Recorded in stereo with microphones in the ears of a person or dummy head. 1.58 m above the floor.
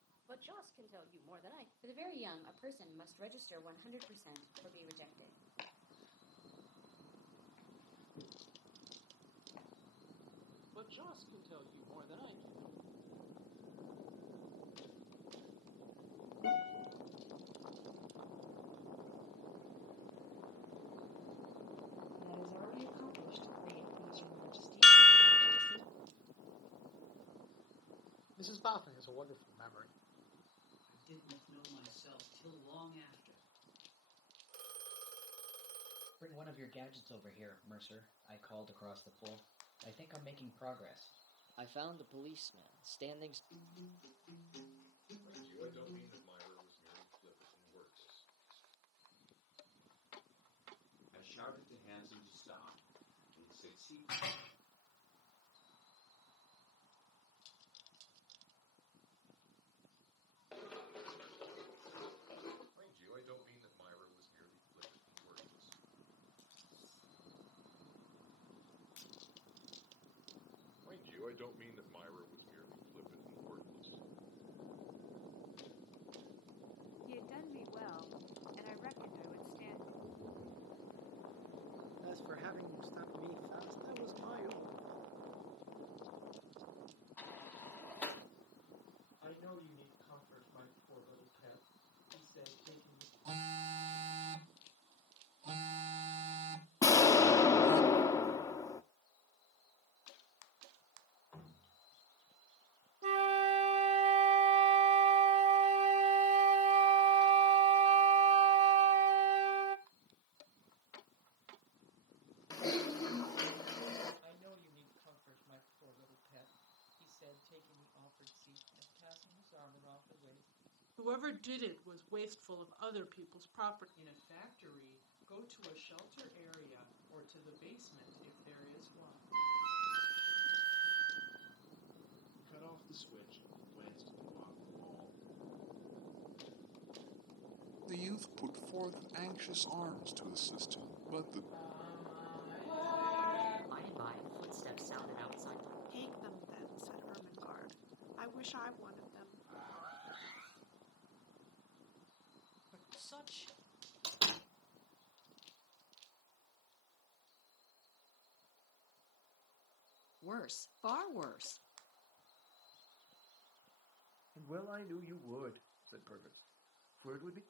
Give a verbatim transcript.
But Joss can tell you more than I. For the very young, a person must register one hundred percent or be rejected. But Joss can tell you more than I can. That is already accomplished. Create user registration. Missus Boffin has a wonderful memory. I didn't know myself till long after. Bring one of your gadgets over here, Mercer. I called across the floor. I think I'm making progress. I found a policeman standing... Mind you, I don't mean that Myra was merely flippant in words. I shouted to Hansen to stop. He said, see... Mind you, I don't mean that Myra was merely flippant in words. Mind you, I don't mean that Myra was merely flippant and worthless. He had done me well, and I reckoned I would stand it. As for having stopped me fast, that was my own fault. I know you need comfort, my poor little pet. Instead of taking the... taking the offered seat and passing his arm around the waist. Whoever did it was wasteful of other people's property. In a factory, go to a shelter area or to the basement if there is one. Cut off the switch and glanced at the clock on the wall. The youth put forth anxious arms to assist him, but the... By and by, footsteps sounded outside. Take them then, said Ermengarde. I wish I wanted them. But such... Worse, far worse. And well I knew you would, said Purvis, for it would be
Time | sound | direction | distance
0.3 | a woman speaking | 15° right (ahead or behind) | 1.6 m
1.8 | a woman speaking | 20° right (ahead or behind) | 2 m
5.6 | chopping | 50° left (ahead or behind) | 2.5 m
10.7 | a woman speaking | 20° right (ahead or behind) | 1.2 m
16.4 | a guitar | 90° left | 6.5 m
22.2 | a woman speaking | 40° left (ahead or behind) | 3 m
24.8 | a chime | 5° left (ahead or behind) | 0.5 m
28.4 | a man speaking | 30° left (ahead or behind) | 1.2 m
30.9 | a man speaking | 55° left (ahead or behind) | 4.5 m
34.5 | a phone ringing | 55° right (ahead or behind) | 2 m
36.2 | a man speaking | centre (ahead or behind) | 1.8 m
41.6 | a man speaking | 40° right (ahead or behind) | 0.8 m
43.5 | a guitar | 55° left (ahead or behind) | 9 m
45.2 | a man speaking | 45° left (ahead or behind) | 6 m
51.1 | a man speaking | 75° left (ahead or behind) | 4.5 m
54.1 | dishes clattering | 65° left (ahead or behind) | 7.5 m
60.5 | running footsteps | 5° left (ahead or behind) | 4 m
62.8 | a man speaking | 70° right (ahead or behind) | 2.5 m
66.4 | tape being pulled | 70° left (ahead or behind) | 8 m
70.8 | a man speaking | 10° right (ahead or behind) | 1.6 m
77.1 | a woman speaking | 55° left (ahead or behind) | 1.0 m
80.0 | knocking | 15° right (ahead or behind) | 4.5 m
82.0 | a man speaking | 55° right (ahead or behind) | 0.5 m
87.2 | a sliding door | 5° left (ahead or behind) | 2 m
89.2 | a woman speaking | 80° left | 8 m
93.2 | a phone buzzing | 35° right (ahead or behind) | 1.0 m
96.8 | an explosion | 25° left (ahead or behind) | 0.6 m
101.3 | dripping | 5° left (ahead or behind) | 2.5 m
103.0 | a flute | 40° right (ahead or behind) | 0.6 m
112.5 | typing on a keyboard | 25° left (ahead or behind) | 2.5 m
114.2 | a woman speaking | 40° right (ahead or behind) | 2.5 m
121.0 | a woman speaking | 75° right (ahead or behind) | 1.1 m
124.0 | a woman speaking | 80° left | 2.5 m
129.3 | a flute | 55° right (ahead or behind) | 1.2 m
132.4 | a man speaking | 25° left (ahead or behind) | 3.5 m
137.9 | a man speaking | 45° right (ahead or behind) | 0.6 m
141.5 | singing | 35° left (ahead or behind) | 6 m
143.7 | a man speaking | 60° right (ahead or behind) | 1.5 m
145.9 | a woman speaking | 80° left | 0.9 m
149.5 | a zipper | 25° right (ahead or behind) | 4.5 m
152.7 | a man speaking | centre (ahead or behind) | 1.7 m
154.0 | a door slam | 25° right (ahead or behind) | 2.5 m
160.2 | a woman speaking | 55° left (ahead or behind) | 0.7 m
164.3 | a man speaking | 15° right (ahead or behind) | 1.5 m